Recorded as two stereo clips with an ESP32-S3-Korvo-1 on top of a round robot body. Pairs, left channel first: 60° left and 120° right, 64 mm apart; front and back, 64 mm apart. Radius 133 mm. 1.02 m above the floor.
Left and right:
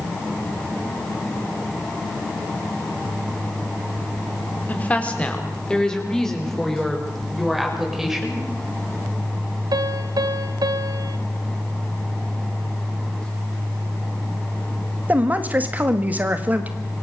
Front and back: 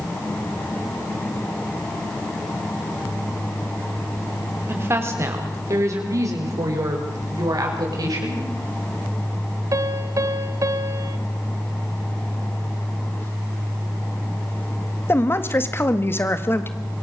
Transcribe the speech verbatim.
Confess now. There is a reason for your, your application. The monstrous calumnies are afloat.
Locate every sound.
4.7 s a woman speaking: 125° left, 4 m; by 8.5 s 160° left, 6.5 m
9.7 s a piano: 140° right, 1.5 m
15.1 s a man speaking: 55° right, 1.9 m